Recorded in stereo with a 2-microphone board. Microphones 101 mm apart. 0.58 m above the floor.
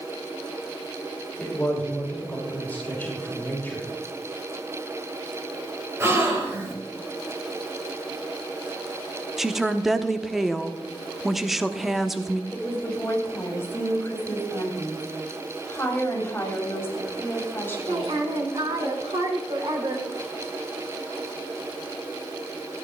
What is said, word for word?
It was more difficult than sketching from nature. She turned deadly pale when she shook hands with me. It was the boy choir singing Christmas anthems. Higher and higher rose the clear, fresh voice. And I, a party forever.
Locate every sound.
1.4 s a man speaking: 15° left (ahead or behind), 3 m
6.0 s a gasp: 25° right (ahead or behind), 2.5 m
9.4 s a woman speaking: centre (ahead or behind), 0.8 m
12.5 s a woman speaking: 20° left (ahead or behind), 3 m
17.9 s a woman speaking: 50° right (ahead or behind), 2 m